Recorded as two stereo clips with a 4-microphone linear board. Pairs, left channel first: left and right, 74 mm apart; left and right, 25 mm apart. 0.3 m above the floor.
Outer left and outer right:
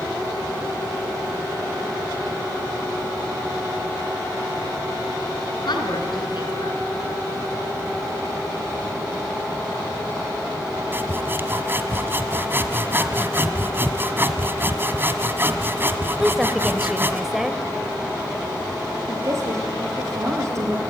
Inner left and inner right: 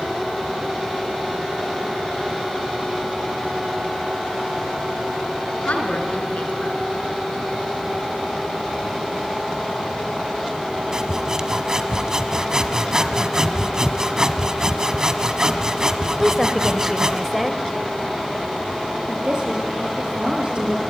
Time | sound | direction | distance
5.7 | a woman speaking | 70° left (ahead or behind) | 4.5 m
10.9 | sawing | 30° right (ahead or behind) | 1.2 m
16.2 | a woman speaking | 5° right (ahead or behind) | 1.0 m
19.1 | a woman speaking | 40° right (ahead or behind) | 5.5 m